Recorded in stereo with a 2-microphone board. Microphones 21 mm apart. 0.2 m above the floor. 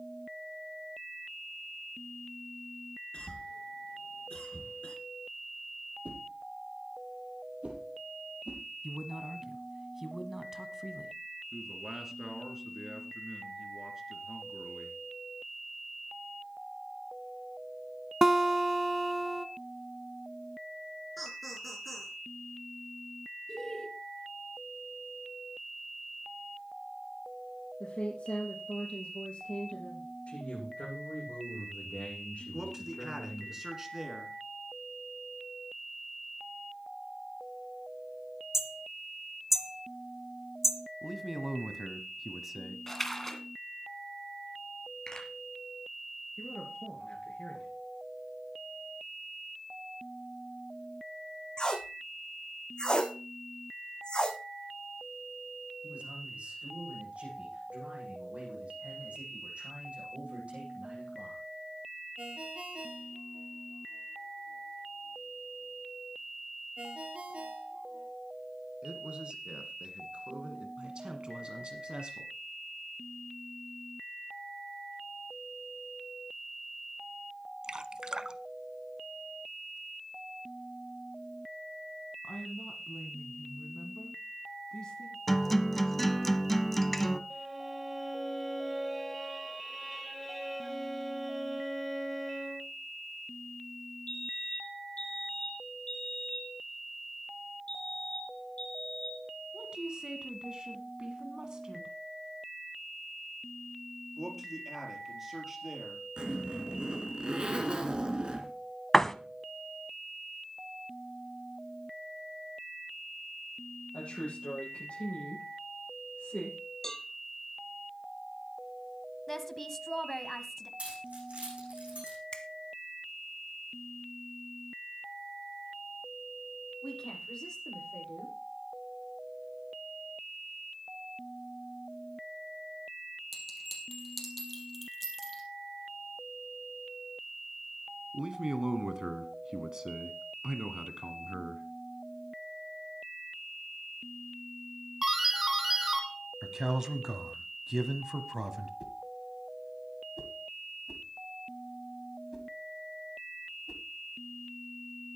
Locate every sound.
3.1 s a cough: 65° left (ahead or behind), 3 m
6.0 s a whoosh: 80° right, 4.5 m
8.8 s a man speaking: 20° right (ahead or behind), 1.3 m
11.5 s a man speaking: 20° right (ahead or behind), 3 m
18.2 s a guitar: 20° right (ahead or behind), 0.7 m
21.2 s laughter: centre (ahead or behind), 3 m
23.5 s laughter: 25° left (ahead or behind), 1.0 m
27.8 s a woman speaking: 75° left (ahead or behind), 4 m
30.3 s a man speaking: 70° left (ahead or behind), 8 m
32.5 s a man speaking: 20° right (ahead or behind), 3 m
38.5 s hammering: 15° right (ahead or behind), 1.4 m
41.0 s a man speaking: 10° right (ahead or behind), 1.0 m
42.9 s a splash: 15° left (ahead or behind), 1.9 m
45.1 s a pop: 35° left (ahead or behind), 4.5 m
46.4 s a man speaking: 50° left (ahead or behind), 3 m
51.6 s tape being pulled: 45° left (ahead or behind), 2 m
55.8 s a man speaking: 75° right (ahead or behind), 10 m
62.2 s a ringtone: 75° right (ahead or behind), 2.5 m
68.8 s a man speaking: 55° right (ahead or behind), 2 m
70.8 s a man speaking: 50° right (ahead or behind), 1.5 m
77.6 s dripping: 40° right (ahead or behind), 0.5 m
82.2 s a woman speaking: 45° left (ahead or behind), 1.7 m
85.3 s a guitar: 10° left (ahead or behind), 0.7 m
87.3 s a violin: centre (ahead or behind), 4 m
94.1 s a fire alarm: 60° left (ahead or behind), 3.5 m
99.5 s a woman speaking: 40° right (ahead or behind), 1.9 m
104.2 s a man speaking: 15° right (ahead or behind), 4.5 m
106.2 s a zipper: 50° right (ahead or behind), 3 m
108.9 s a door slam: 20° left (ahead or behind), 0.8 m
113.9 s a woman speaking: 70° left (ahead or behind), 8 m
116.8 s a cowbell: 20° left (ahead or behind), 1.1 m
119.3 s a woman speaking: 15° left (ahead or behind), 1.3 m
120.8 s keys jangling: 70° right (ahead or behind), 7.5 m
122.3 s a finger snap: 45° left (ahead or behind), 1.0 m
126.8 s a woman speaking: 35° left (ahead or behind), 7.5 m
133.3 s a clink: 5° left (ahead or behind), 3.5 m
138.1 s a man speaking: 30° right (ahead or behind), 1.4 m
145.0 s a doorbell: 15° right (ahead or behind), 2 m
146.4 s a man speaking: 25° right (ahead or behind), 1.0 m
148.8 s a whoosh: 20° right (ahead or behind), 1.5 m